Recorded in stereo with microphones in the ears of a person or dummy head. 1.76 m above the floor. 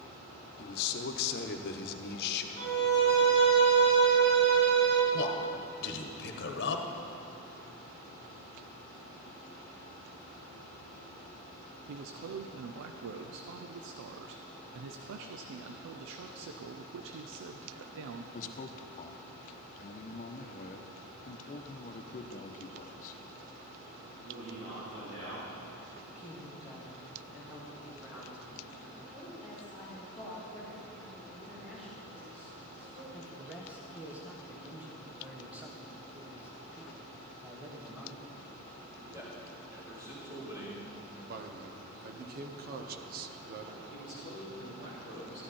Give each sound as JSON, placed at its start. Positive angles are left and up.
{"t": 0.6, "sound": "a man speaking", "side_deg": 60, "distance_m": 1.0}
{"t": 2.6, "sound": "a violin", "side_deg": -65, "distance_m": 1.8}
{"t": 5.1, "sound": "a man speaking", "side_deg": 60, "distance_m": 1.1}
{"t": 11.9, "sound": "a man speaking", "side_deg": -75, "distance_m": 0.5}
{"t": 18.3, "sound": "a man speaking", "side_deg": 40, "distance_m": 0.9}
{"t": 24.2, "sound": "a man speaking", "side_deg": -70, "distance_m": 3.5}
{"t": 26.1, "sound": "a woman speaking", "side_deg": -5, "distance_m": 2.5}
{"t": 29.1, "sound": "a woman speaking", "side_deg": 0, "distance_m": 4.5}
{"t": 33.1, "sound": "a man speaking", "side_deg": -5, "distance_m": 1.3}
{"t": 38.9, "sound": "a man speaking", "side_deg": -15, "distance_m": 3.5}
{"t": 41.3, "sound": "a man speaking", "side_deg": -50, "distance_m": 1.1}
{"t": 43.9, "sound": "a man speaking", "side_deg": -30, "distance_m": 3.5}